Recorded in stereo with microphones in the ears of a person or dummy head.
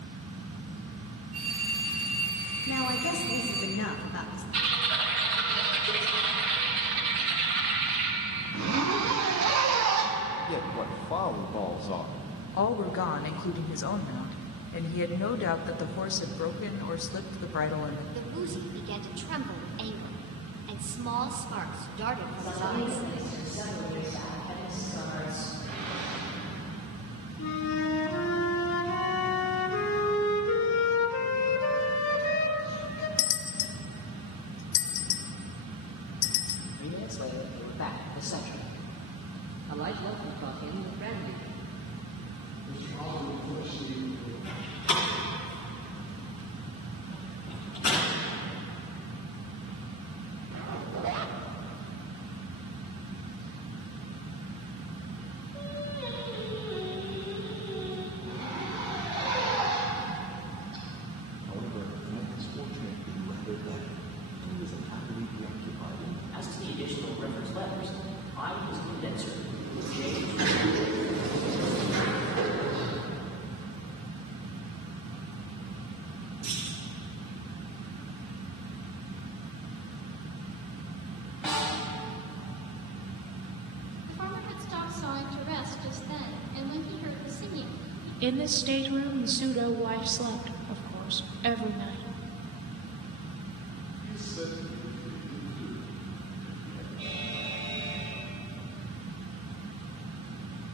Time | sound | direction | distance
1.3 | a phone ringing | 45° right (ahead or behind) | 3.5 m
2.7 | a woman speaking | 60° left (ahead or behind) | 0.7 m
4.5 | typing on a keyboard | 70° right (ahead or behind) | 3 m
8.5 | a zipper | 85° right | 1.2 m
10.5 | a man speaking | 25° left (ahead or behind) | 0.6 m
12.5 | a woman speaking | 60° left (ahead or behind) | 0.6 m
18.1 | a woman speaking | 60° right (ahead or behind) | 1.0 m
22.4 | a woman speaking | 20° left (ahead or behind) | 4 m
25.6 | a whoosh | 50° right (ahead or behind) | 2.5 m
27.4 | a flute | 60° left (ahead or behind) | 1.1 m
33.2 | a bell | 80° left | 0.6 m
36.7 | a man speaking | 85° left | 0.8 m
39.7 | a man speaking | 60° right (ahead or behind) | 0.8 m
42.7 | a man speaking | 25° left (ahead or behind) | 4 m
44.4 | a door slam | 45° left (ahead or behind) | 3 m
50.5 | a zipper | 70° right (ahead or behind) | 1.0 m
55.5 | singing | 5° left (ahead or behind) | 1.8 m
58.2 | a zipper | 30° right (ahead or behind) | 3 m
61.5 | a man speaking | 20° right (ahead or behind) | 1.4 m
66.3 | a man speaking | centre (ahead or behind) | 5 m
69.5 | a sliding door | 85° right | 3.5 m
76.4 | a clunk | 85° right | 3 m
81.4 | a snare drum | 5° right (ahead or behind) | 5.5 m
84.1 | a woman speaking | 85° right | 1.1 m
88.2 | a woman speaking | 45° right (ahead or behind) | 0.8 m
94.0 | a man speaking | 5° left (ahead or behind) | 4.5 m
97.0 | a buzzer | 35° right (ahead or behind) | 2.5 m